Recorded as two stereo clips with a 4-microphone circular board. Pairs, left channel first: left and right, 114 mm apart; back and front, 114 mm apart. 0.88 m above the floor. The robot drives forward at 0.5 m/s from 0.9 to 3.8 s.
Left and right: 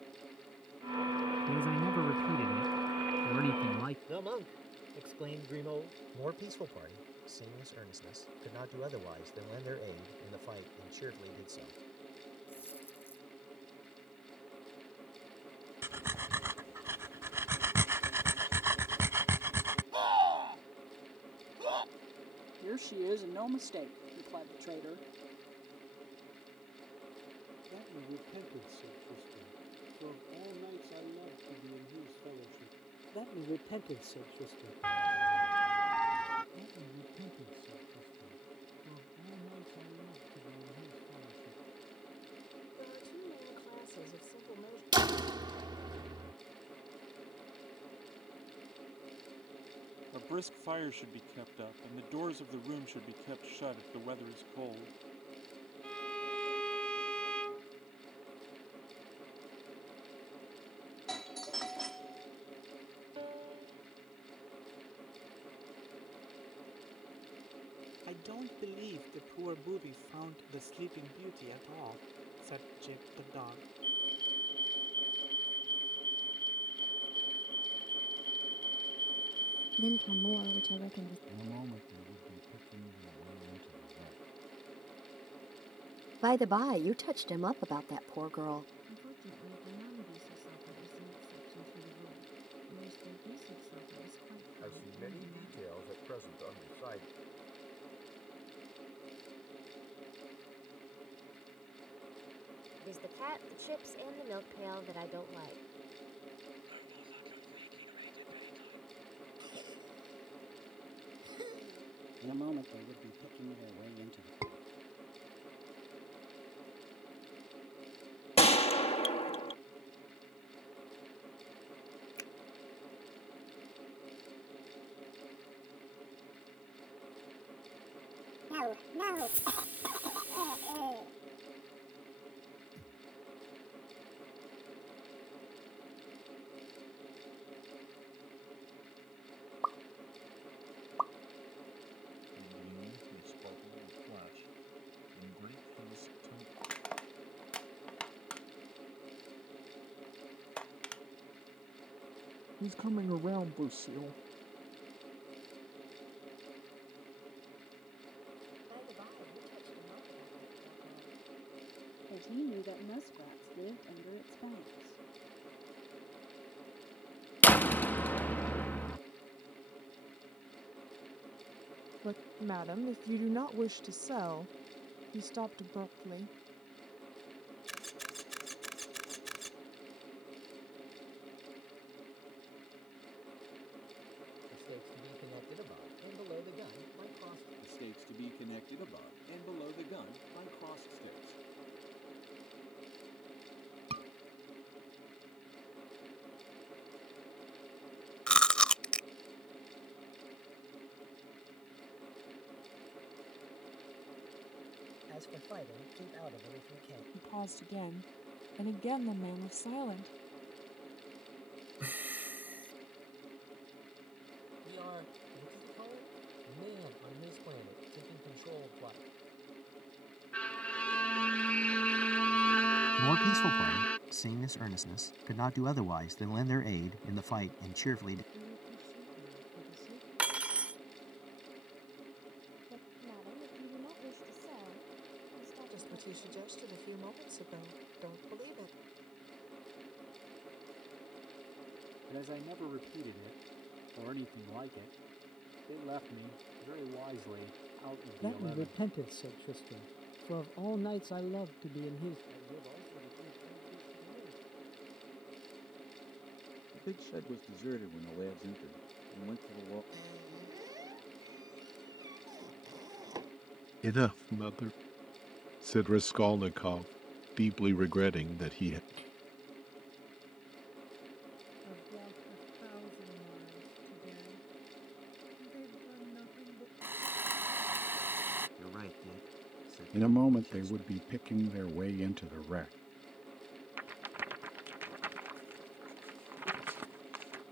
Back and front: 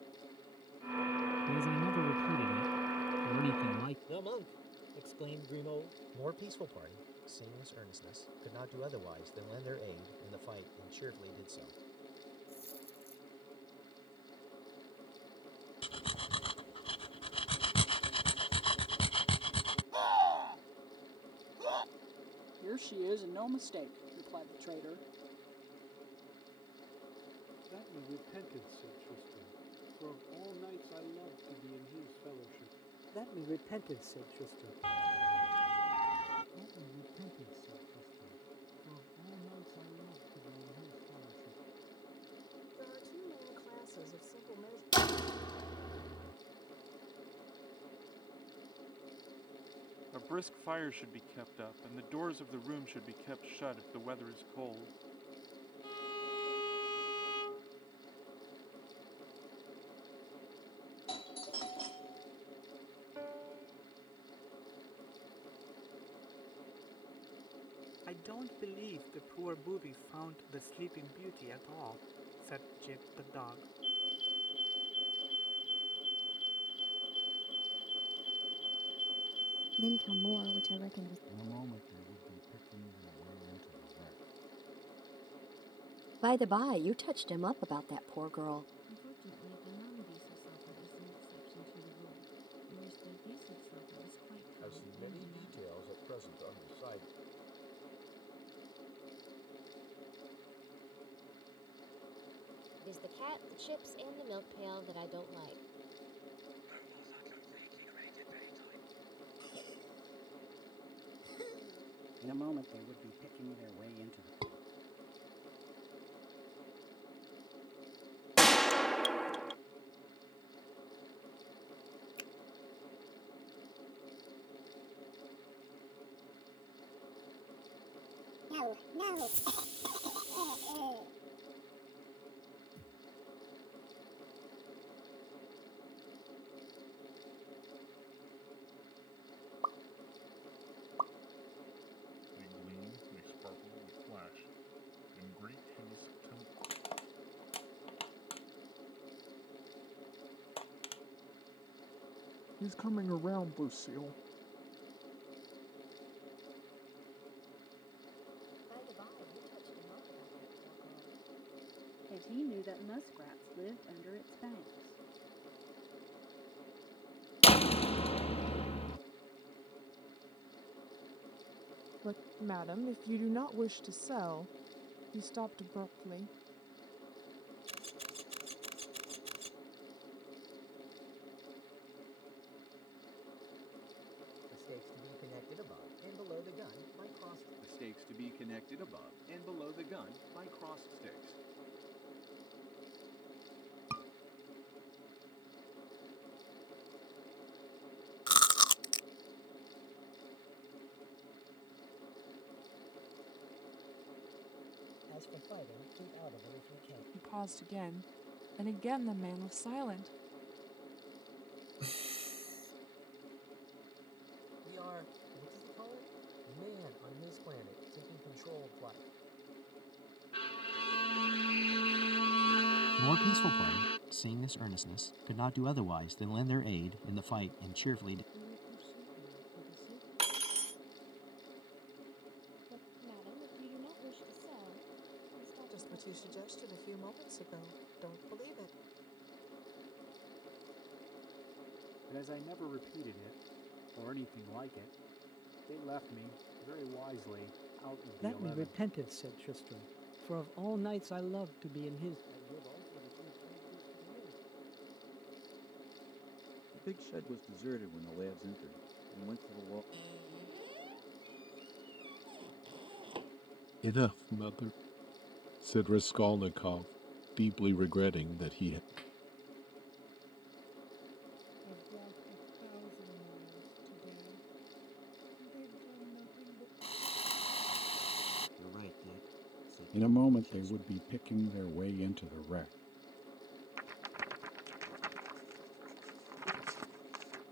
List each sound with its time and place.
1.5 s a man speaking: 165° left
4.1 s a man speaking: 170° right
6.1 s a man speaking: 40° right
12.5 s a dropped coin: 160° left
15.8 s breathing: 155° right
19.9 s a scream: 45° right
22.6 s a woman speaking: 40° right
27.7 s a man speaking: 105° right
33.1 s a man speaking: 120° left
34.8 s a siren: 165° left; by 36.4 s 170° left
36.5 s a man speaking: 55° right
42.8 s a woman speaking: 130° left
44.9 s a door slam: 135° right
50.1 s a man speaking: 75° right
55.8 s a violin: 165° left
61.1 s a doorbell: 175° left
63.1 s a piano: 60° right
68.1 s a man speaking: 110° right
73.8 s a fire alarm: 160° left
79.8 s a woman speaking: 130° left
81.3 s a man speaking: 130° right
86.2 s a woman speaking: 40° right
88.9 s a woman speaking: 145° right
94.6 s a man speaking: 160° left
102.8 s a woman speaking: 25° right
106.7 s whispering: 50° right
109.4 s a gasp: 135° right
112.2 s a man speaking: 65° right
114.4 s a scream: 30° right
118.4 s a gunshot: 95° left
122.2 s a finger snap: 145° left
128.5 s a cough: 20° right
132.8 s a thud: 150° right
139.6 s a pop: 5° right
142.4 s a man speaking: 75° right
146.6 s crushing: 170° left
152.6 s a woman speaking: 115° right
158.7 s a woman speaking: 135° right
162.1 s a woman speaking: 105° left
167.4 s a door slam: 160° left
172.0 s a woman speaking: 40° right
177.7 s a camera shutter: straight ahead
184.5 s a man speaking: 55° right
187.6 s a man speaking: 80° left
193.9 s a scream: 65° right
198.3 s chewing: 165° left
205.1 s a man speaking: straight behind
207.1 s a woman speaking: 85° left
211.8 s breathing: 20° right
214.6 s a man speaking: 50° right
220.3 s a violin: 165° left
223.0 s a man speaking: 150° left
228.3 s a woman speaking: 150° right
230.2 s cutlery clinking: 15° right
232.7 s a woman speaking: 30° right
235.7 s a woman speaking: 135° right
242.1 s a man speaking: 135° right
248.2 s a man speaking: 85° left
252.3 s a man speaking: 135° right
256.7 s a man speaking: 130° left
259.9 s a squeak: 35° right
263.8 s a man speaking: 170° left
268.9 s dripping: 80° right
271.6 s a woman speaking: 160° left
276.8 s sawing: 160° right
278.6 s a man speaking: 175° right
279.9 s a man speaking: 170° right
283.8 s a rattle: 35° right